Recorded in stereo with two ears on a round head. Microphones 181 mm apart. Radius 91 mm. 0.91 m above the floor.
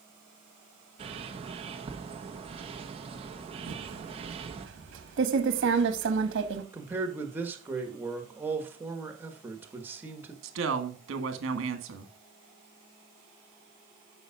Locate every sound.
1.0 s a bird: 30° right (ahead or behind), 1.2 m
3.7 s typing on a keyboard: 65° right (ahead or behind), 1.2 m
6.7 s a man speaking: 10° right (ahead or behind), 1.5 m
10.4 s a woman speaking: 70° right (ahead or behind), 1.6 m